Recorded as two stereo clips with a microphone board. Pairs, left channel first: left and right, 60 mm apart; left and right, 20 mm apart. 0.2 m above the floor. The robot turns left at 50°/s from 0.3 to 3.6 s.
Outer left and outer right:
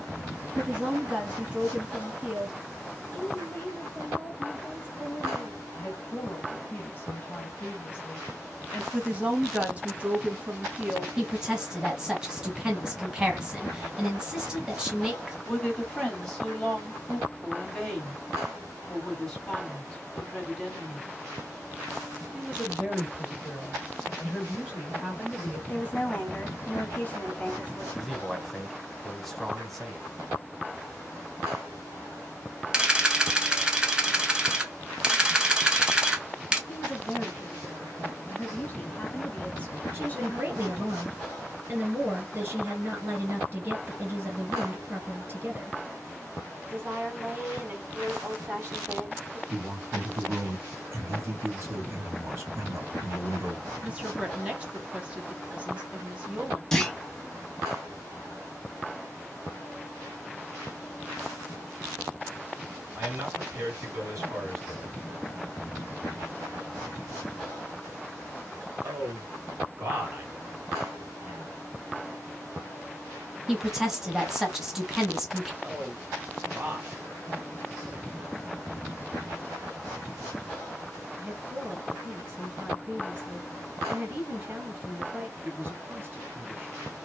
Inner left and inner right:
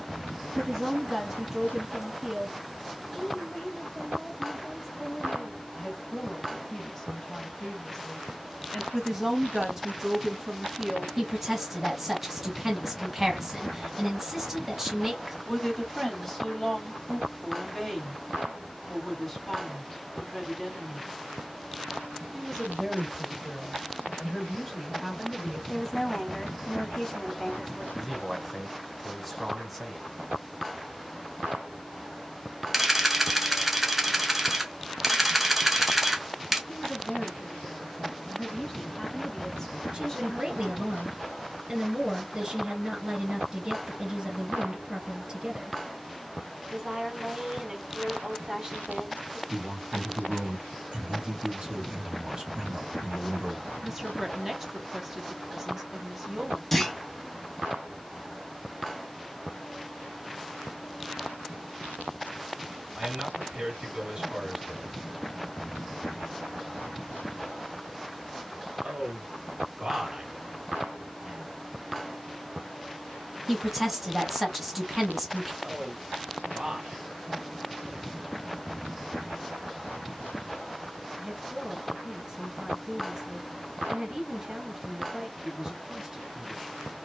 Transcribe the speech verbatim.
With his own guns he drove him from the field. In the name of the Lord, my guns fall. I had called repeated some time previously. And with his own guns we drove him from the field. He protested at such a stupendous comparison, and insisted that she make... Were they the friends so long hoped for in vain? Or were this Bonnet, the dreaded enemy? She was a very pretty girl, and her beauty happened to be... There was no anger, no occasion in the banker's work. He's evil, I think, though he's strong and sane. She was a very pretty girl, and her beauty happened to be of a sort. She was greatly alarmed, and the more that she had not light enough to get the edges of the wound properly together. Desire lay in a great old-fashioned bed. He walked into the room, and as he did so, Eleanor sprang up from the window. Mister Bretton next requested the presence of Miss Yolland. I am not prepared to go as far as that. Oh, God, I hope not. And... He protested at such a stupendous comparison. Oh, God, I hope not. And... I had quarreled with him some time previously, and had even challenged him to fight. It was a constant condition.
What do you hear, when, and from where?
0.6 s a woman speaking: 15° right (ahead or behind), 1.4 m; by 2.6 s 5° right (ahead or behind), 1.4 m
3.1 s a woman speaking: 25° left (ahead or behind), 1.2 m; by 5.6 s 20° left (ahead or behind), 1.2 m
5.8 s a woman speaking: 30° left (ahead or behind), 1.7 m
8.9 s a woman speaking: 25° right (ahead or behind), 1.3 m
11.2 s a woman speaking: 10° right (ahead or behind), 1.0 m
15.4 s a woman speaking: 5° left (ahead or behind), 1.9 m
22.3 s a woman speaking: 10° right (ahead or behind), 1.8 m
25.7 s a woman speaking: 25° left (ahead or behind), 1.2 m
27.9 s a man speaking: centre (ahead or behind), 1.0 m
32.7 s a camera shutter: 15° right (ahead or behind), 0.8 m
36.7 s a woman speaking: 25° left (ahead or behind), 1.4 m
39.9 s a woman speaking: 35° right (ahead or behind), 2 m
46.7 s a woman speaking: 40° right (ahead or behind), 1.9 m
49.5 s a man speaking: 45° right (ahead or behind), 2 m
53.8 s a woman speaking: 20° right (ahead or behind), 1.1 m
56.7 s a clunk: 10° left (ahead or behind), 0.8 m
63.0 s a man speaking: 55° right (ahead or behind), 2.5 m
68.8 s a man speaking: 65° right (ahead or behind), 2 m
73.5 s a woman speaking: 5° right (ahead or behind), 1.0 m
75.6 s a man speaking: 30° right (ahead or behind), 1.1 m
81.2 s a woman speaking: 35° right (ahead or behind), 1.7 m
85.4 s a man speaking: 40° right (ahead or behind), 1.3 m